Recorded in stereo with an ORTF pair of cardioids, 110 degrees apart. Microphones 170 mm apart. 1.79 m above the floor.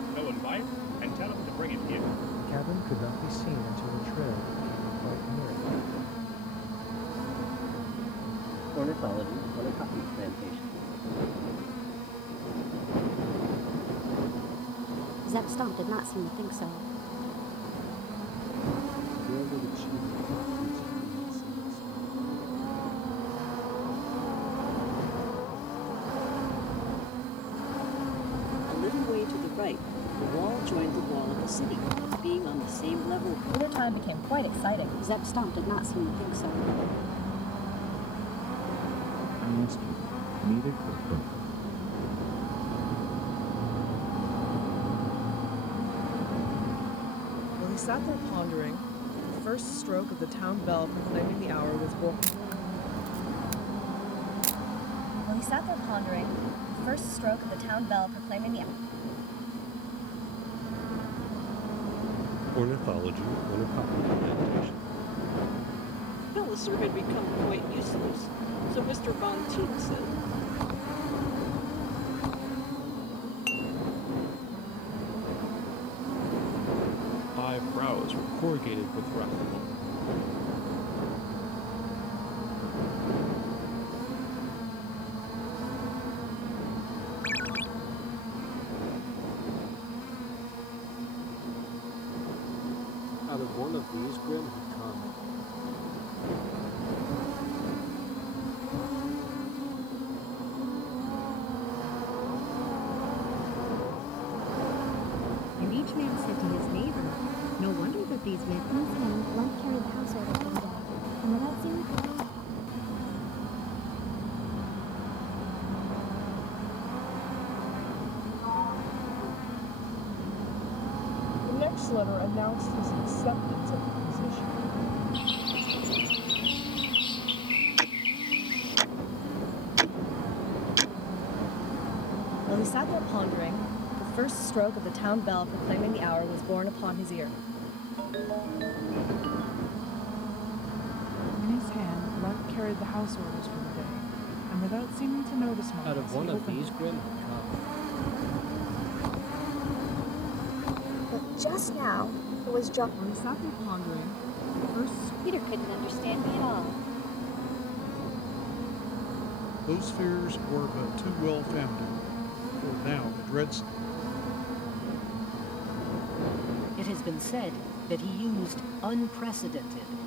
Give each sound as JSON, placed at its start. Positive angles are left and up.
{"t": 0.1, "sound": "a man speaking", "azimuth_deg": 45}
{"t": 2.4, "sound": "a man speaking", "azimuth_deg": 65}
{"t": 8.8, "sound": "a man speaking", "azimuth_deg": -5}
{"t": 15.2, "sound": "a woman speaking", "azimuth_deg": -30}
{"t": 19.3, "sound": "a man speaking", "azimuth_deg": -40}
{"t": 28.7, "sound": "a woman speaking", "azimuth_deg": 50}
{"t": 33.5, "sound": "a woman speaking", "azimuth_deg": 30}
{"t": 35.0, "sound": "a woman speaking", "azimuth_deg": 30}
{"t": 39.4, "sound": "a man speaking", "azimuth_deg": -35}
{"t": 40.9, "sound": "laughter", "azimuth_deg": -20}
{"t": 47.6, "sound": "a woman speaking", "azimuth_deg": 65}
{"t": 52.2, "sound": "a camera shutter", "azimuth_deg": -55}
{"t": 55.3, "sound": "a woman speaking", "azimuth_deg": -50}
{"t": 62.5, "sound": "a man speaking", "azimuth_deg": -50}
{"t": 66.3, "sound": "a woman speaking", "azimuth_deg": 45}
{"t": 73.5, "sound": "dishes clattering", "azimuth_deg": 60}
{"t": 77.4, "sound": "a woman speaking", "azimuth_deg": 40}
{"t": 87.2, "sound": "a ringtone", "azimuth_deg": 10}
{"t": 93.3, "sound": "a man speaking", "azimuth_deg": 25}
{"t": 105.6, "sound": "a woman speaking", "azimuth_deg": 55}
{"t": 108.7, "sound": "a woman speaking", "azimuth_deg": -30}
{"t": 118.4, "sound": "a sliding door", "azimuth_deg": 45}
{"t": 121.5, "sound": "a woman speaking", "azimuth_deg": 40}
{"t": 125.1, "sound": "a bird", "azimuth_deg": 30}
{"t": 127.8, "sound": "ticking", "azimuth_deg": -20}
{"t": 132.5, "sound": "a woman speaking", "azimuth_deg": 45}
{"t": 138.0, "sound": "a ringtone", "azimuth_deg": -65}
{"t": 141.4, "sound": "a woman speaking", "azimuth_deg": 5}
{"t": 145.8, "sound": "a man speaking", "azimuth_deg": -35}
{"t": 151.1, "sound": "a woman speaking", "azimuth_deg": 20}
{"t": 153.0, "sound": "a woman speaking", "azimuth_deg": 30}
{"t": 155.2, "sound": "a woman speaking", "azimuth_deg": 35}
{"t": 159.7, "sound": "a man speaking", "azimuth_deg": 70}
{"t": 166.8, "sound": "a man speaking", "azimuth_deg": 5}